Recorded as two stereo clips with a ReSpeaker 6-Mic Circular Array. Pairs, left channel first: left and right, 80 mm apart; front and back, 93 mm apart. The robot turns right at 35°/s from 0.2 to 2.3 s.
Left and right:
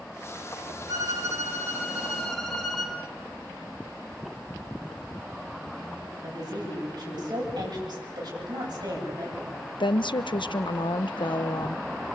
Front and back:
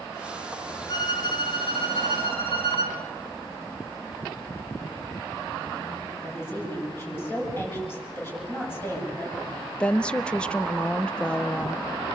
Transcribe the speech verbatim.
At this evening she was so anxious that she could not stay in the garden. Then Sir Tristram unarmed Galleron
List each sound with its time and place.
0.9 s a violin: 50° right, 4 m; by 3.0 s straight ahead, 4 m
6.2 s a woman speaking: 65° right, 9 m
9.8 s a woman speaking: 80° left, 0.8 m